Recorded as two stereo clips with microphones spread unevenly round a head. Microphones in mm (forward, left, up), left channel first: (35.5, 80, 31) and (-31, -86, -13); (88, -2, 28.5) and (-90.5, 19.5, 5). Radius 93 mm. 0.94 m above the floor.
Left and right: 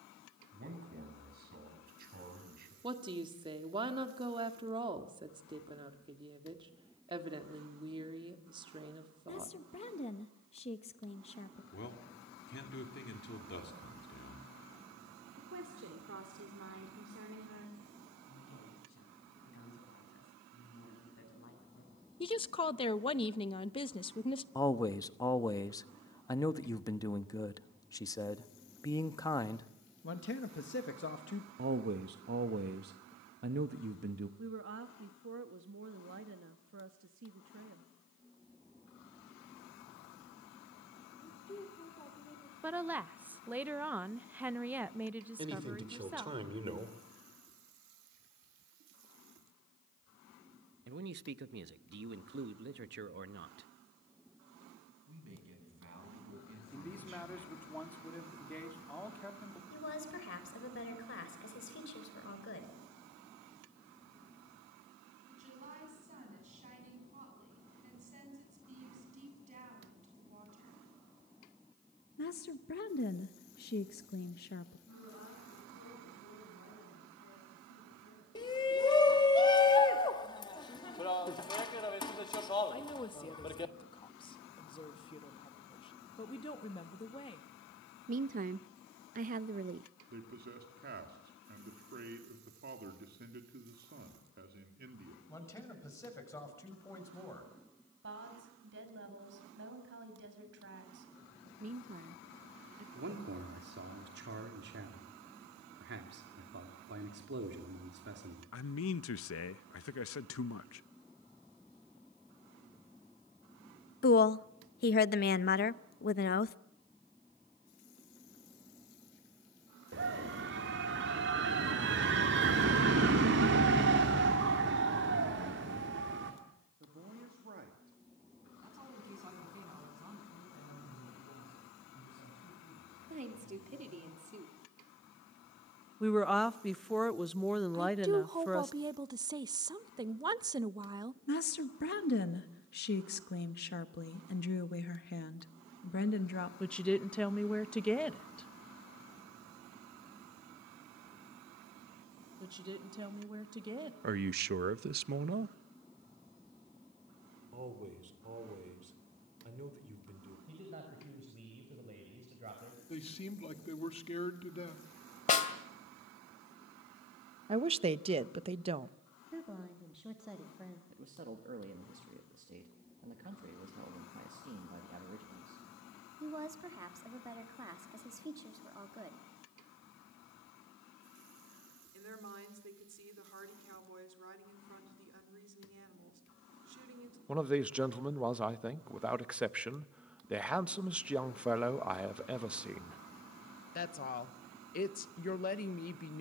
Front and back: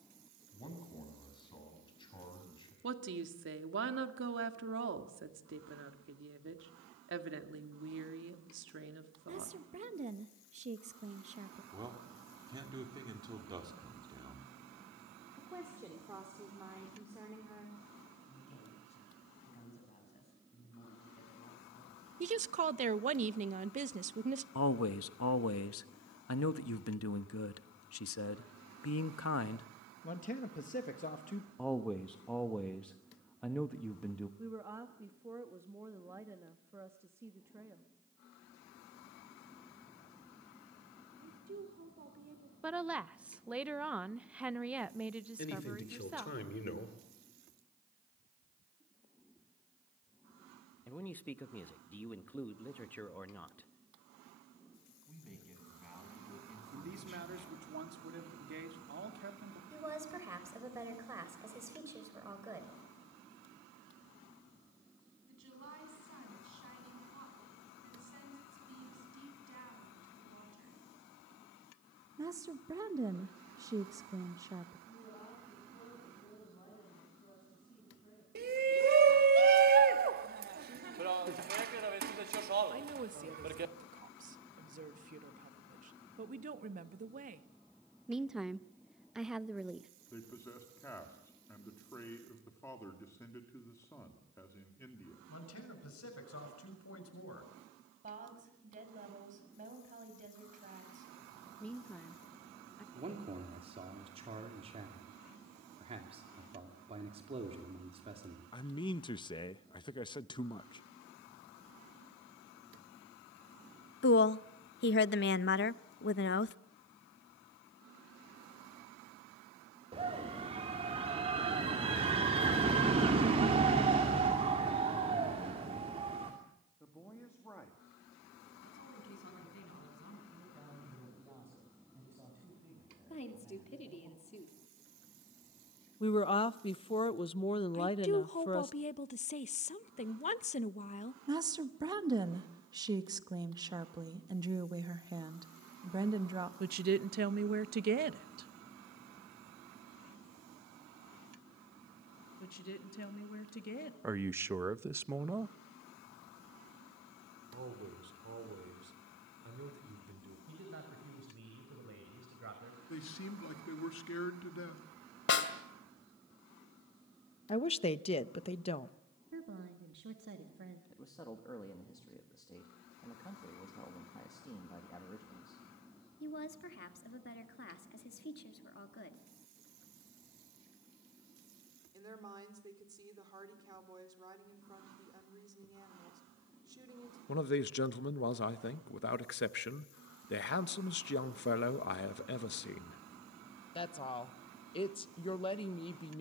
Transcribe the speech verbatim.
One corner saw charge. What do you say? Why not go after all? Said Stepan Arkadyevitch, evidently weary of the strain of thought. Master Brandon, she exclaimed sharply. Well, can't do a thing until dusk comes down. A question crossed his mind concerning her. You just called there one evening on business with Mister Always, always. I know that you've been doing good, she said. Being kind. Montana Pacific's off too. Always, always. I know that you've been doing... We were off before it was more than light enough for us to see the trail. But alas, later on, Henriette made a discovery Anything to herself. Kill time, you know. And when you speak of music, do you include literature or not? In these matters which once would have engaged all Captain... He was perhaps of a better class, as his features were all good. July's sun is shining hotly and sends its beams deep down into the water. Master Brandon, she exclaimed sharply. I know it's the other side of the copse, observed feudal publication, but we don't remember the way. Meantime, I have the relief. They possessed castes and betrayed if the father descended to the son, as in India. Montana Pacific's off two points more. Bogs, dead levels, melancholy desert tracks. Meantime, one corner I saw was charred and shattered. Perhaps, I thought, by an explosion among the specimens. I mean to say, I think I said too much. Fool, he heard the man mutter, with an oath. The boy is right. Fine stupidity ensued. We were off before it was more than light enough for us. I do hope I'll be able to say something once in a while. Master Brandon, she exclaimed sharply and drew away her hand. Brandon dropped. But you didn't tell me where to get it. But you didn't tell me where to get it. Are you sure of this, Mona? Always, always. I know that you've been doing... He did not refuse leave for the ladies to drop their... They seemed like they were scared to death. I wish they did, but they don't. Purblind and short-sighted friend. It was settled early in the history of the state, and the country was held in high esteem by the aborigines. He was perhaps of a better class, as his features were all good. In their minds, they could see the hardy cowboys riding in front of the unreasoning animals, shooting into... One of these gentlemen was, I think, without exception, the handsomest young fellow I have ever seen. That's all. It's you're letting me be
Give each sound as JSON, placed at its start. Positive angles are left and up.
{"t": 0.5, "sound": "a man speaking", "azimuth_deg": -75, "distance_m": 7.0}
{"t": 2.8, "sound": "a woman speaking", "azimuth_deg": -175, "distance_m": 2.0}
{"t": 9.3, "sound": "a woman speaking", "azimuth_deg": 130, "distance_m": 1.1}
{"t": 11.7, "sound": "a man speaking", "azimuth_deg": 105, "distance_m": 2.5}
{"t": 15.4, "sound": "a woman speaking", "azimuth_deg": -110, "distance_m": 3.0}
{"t": 18.3, "sound": "a man speaking", "azimuth_deg": 50, "distance_m": 7.0}
{"t": 22.2, "sound": "a woman speaking", "azimuth_deg": 135, "distance_m": 0.7}
{"t": 24.6, "sound": "a man speaking", "azimuth_deg": -5, "distance_m": 1.0}
{"t": 30.0, "sound": "a man speaking", "azimuth_deg": 40, "distance_m": 1.2}
{"t": 31.6, "sound": "a man speaking", "azimuth_deg": -95, "distance_m": 1.0}
{"t": 34.4, "sound": "a woman speaking", "azimuth_deg": -110, "distance_m": 1.0}
{"t": 41.2, "sound": "a woman speaking", "azimuth_deg": 135, "distance_m": 3.0}
{"t": 42.6, "sound": "a woman speaking", "azimuth_deg": -130, "distance_m": 0.6}
{"t": 45.4, "sound": "a man speaking", "azimuth_deg": -50, "distance_m": 2.5}
{"t": 50.9, "sound": "a man speaking", "azimuth_deg": -90, "distance_m": 0.9}
{"t": 55.1, "sound": "a man speaking", "azimuth_deg": -100, "distance_m": 9.5}
{"t": 56.7, "sound": "a man speaking", "azimuth_deg": 155, "distance_m": 2.5}
{"t": 59.7, "sound": "a woman speaking", "azimuth_deg": 100, "distance_m": 5.0}
{"t": 65.3, "sound": "a woman speaking", "azimuth_deg": -165, "distance_m": 9.0}
{"t": 72.2, "sound": "a woman speaking", "azimuth_deg": 110, "distance_m": 0.8}
{"t": 74.9, "sound": "a woman speaking", "azimuth_deg": 55, "distance_m": 8.5}
{"t": 78.3, "sound": "a shout", "azimuth_deg": 140, "distance_m": 1.5}
{"t": 82.7, "sound": "a woman speaking", "azimuth_deg": 135, "distance_m": 1.6}
{"t": 88.1, "sound": "a woman speaking", "azimuth_deg": -105, "distance_m": 0.6}
{"t": 90.1, "sound": "a man speaking", "azimuth_deg": -85, "distance_m": 2.5}
{"t": 95.3, "sound": "a man speaking", "azimuth_deg": -5, "distance_m": 6.5}
{"t": 98.0, "sound": "a woman speaking", "azimuth_deg": -135, "distance_m": 6.0}
{"t": 101.6, "sound": "a woman speaking", "azimuth_deg": -95, "distance_m": 1.4}
{"t": 103.0, "sound": "a man speaking", "azimuth_deg": -130, "distance_m": 2.5}
{"t": 108.5, "sound": "a man speaking", "azimuth_deg": 60, "distance_m": 0.7}
{"t": 114.0, "sound": "a woman speaking", "azimuth_deg": 25, "distance_m": 0.6}
{"t": 119.9, "sound": "a scream", "azimuth_deg": -125, "distance_m": 2.5}
{"t": 126.8, "sound": "a man speaking", "azimuth_deg": -85, "distance_m": 2.0}
{"t": 128.6, "sound": "a man speaking", "azimuth_deg": -40, "distance_m": 6.5}
{"t": 130.3, "sound": "a man speaking", "azimuth_deg": 95, "distance_m": 6.0}
{"t": 133.1, "sound": "a woman speaking", "azimuth_deg": -65, "distance_m": 2.5}
{"t": 136.0, "sound": "a woman speaking", "azimuth_deg": -45, "distance_m": 0.5}
{"t": 137.7, "sound": "a woman speaking", "azimuth_deg": -60, "distance_m": 0.6}
{"t": 141.3, "sound": "a woman speaking", "azimuth_deg": 110, "distance_m": 1.2}
{"t": 146.6, "sound": "a woman speaking", "azimuth_deg": 160, "distance_m": 0.6}
{"t": 152.4, "sound": "a woman speaking", "azimuth_deg": -50, "distance_m": 1.7}
{"t": 154.0, "sound": "a man speaking", "azimuth_deg": -115, "distance_m": 0.5}
{"t": 157.5, "sound": "a man speaking", "azimuth_deg": -160, "distance_m": 3.5}
{"t": 160.5, "sound": "a man speaking", "azimuth_deg": -165, "distance_m": 4.0}
{"t": 162.9, "sound": "a man speaking", "azimuth_deg": 5, "distance_m": 1.8}
{"t": 165.3, "sound": "a snare drum", "azimuth_deg": 20, "distance_m": 2.0}
{"t": 167.5, "sound": "a woman speaking", "azimuth_deg": -65, "distance_m": 0.7}
{"t": 169.3, "sound": "a woman speaking", "azimuth_deg": 170, "distance_m": 2.0}
{"t": 170.9, "sound": "a man speaking", "azimuth_deg": -80, "distance_m": 1.7}
{"t": 176.2, "sound": "a woman speaking", "azimuth_deg": -45, "distance_m": 2.0}
{"t": 181.9, "sound": "a woman speaking", "azimuth_deg": -120, "distance_m": 3.5}
{"t": 187.3, "sound": "a man speaking", "azimuth_deg": -35, "distance_m": 0.8}
{"t": 193.8, "sound": "a woman speaking", "azimuth_deg": 45, "distance_m": 0.9}